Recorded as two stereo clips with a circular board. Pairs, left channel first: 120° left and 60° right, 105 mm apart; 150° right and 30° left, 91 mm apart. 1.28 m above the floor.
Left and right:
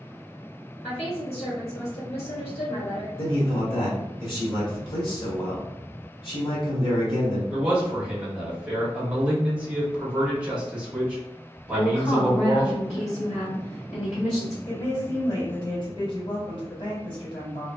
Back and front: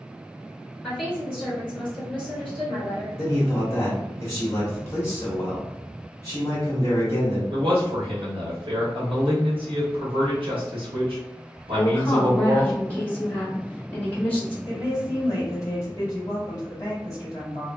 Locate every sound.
0.8 s a woman speaking: 135° left, 1.8 m
3.2 s a man speaking: 155° left, 1.7 m
7.5 s a man speaking: 15° left, 1.3 m
11.7 s a woman speaking: 140° left, 2.0 m
14.7 s a woman speaking: 155° left, 1.9 m